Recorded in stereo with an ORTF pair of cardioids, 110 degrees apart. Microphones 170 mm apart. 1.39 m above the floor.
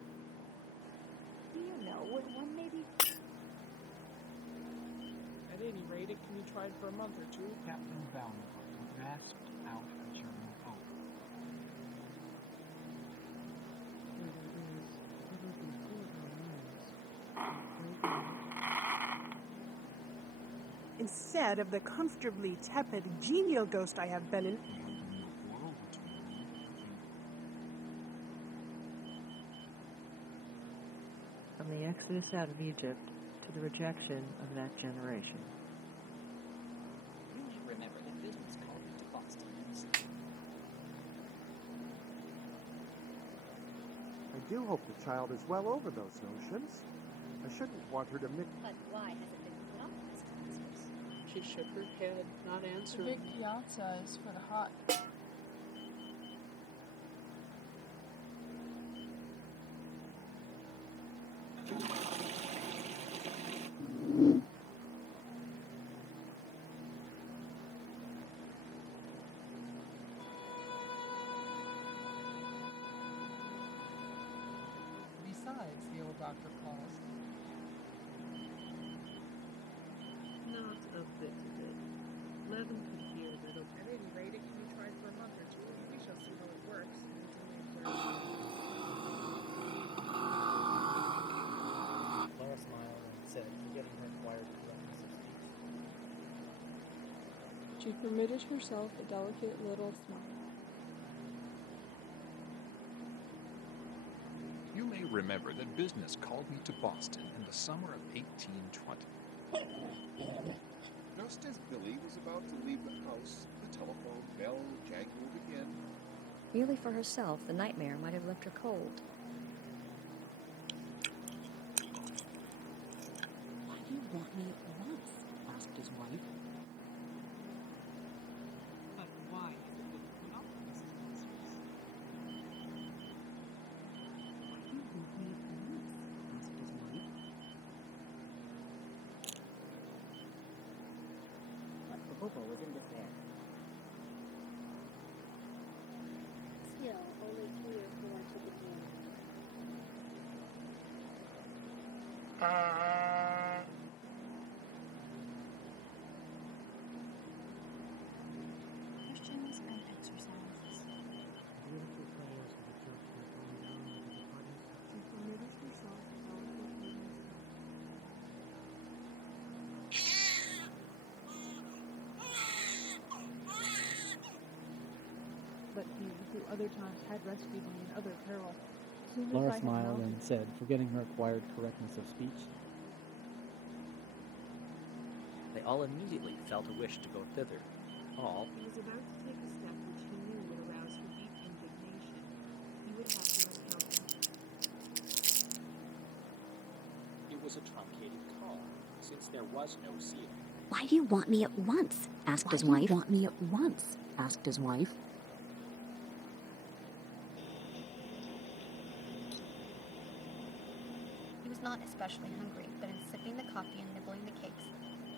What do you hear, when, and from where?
1.5 s a woman speaking: 50° right
3.0 s breaking glass: 45° left
5.5 s a woman speaking: 35° left
7.7 s a man speaking: 5° left
14.2 s a woman speaking: 30° left
17.4 s a pop: 10° right
21.0 s a woman speaking: 15° right
24.7 s a man speaking: 65° left
31.6 s a woman speaking: 10° right
37.3 s a man speaking: 40° left
39.9 s a snare drum: 55° right
44.3 s a man speaking: 20° right
48.6 s a woman speaking: 45° right
51.3 s a woman speaking: 60° right
52.9 s a woman speaking: 25° left
54.9 s a snare drum: 50° right
61.6 s a toilet flushing: 40° right
63.8 s a whoosh: 25° left
70.2 s a violin: 30° left
75.2 s a woman speaking: 5° left
80.4 s a woman speaking: 45° left
83.8 s a woman speaking: 70° right
87.8 s a zipper: 30° right
92.4 s a man speaking: 50° left
97.8 s a woman speaking: 30° left
104.7 s a man speaking: 65° left
109.5 s a dog barking: 30° right
111.2 s a man speaking: 70° right
116.5 s a woman speaking: 60° right
120.7 s chewing: 45° right
123.7 s a woman speaking: 30° right
129.0 s a woman speaking: 40° left
134.5 s a woman speaking: 45° left
139.2 s a camera shutter: 35° right
141.9 s a man speaking: 15° left
146.6 s a woman speaking: 65° left
152.4 s a trumpet: 60° right
159.1 s a woman speaking: 50° left
161.6 s a man speaking: 35° right
164.9 s a woman speaking: 15° right
169.9 s a baby crying: 30° right
175.7 s a woman speaking: 5° left
179.3 s a man speaking: 40° right
185.5 s a man speaking: 65° left
188.6 s a woman speaking: 45° right
193.1 s crumpling: 55° right
197.3 s a man speaking: 35° right
200.7 s a woman speaking: 5° left
202.4 s a woman speaking: 25° right
207.4 s a camera shutter: 40° left
211.4 s a woman speaking: straight ahead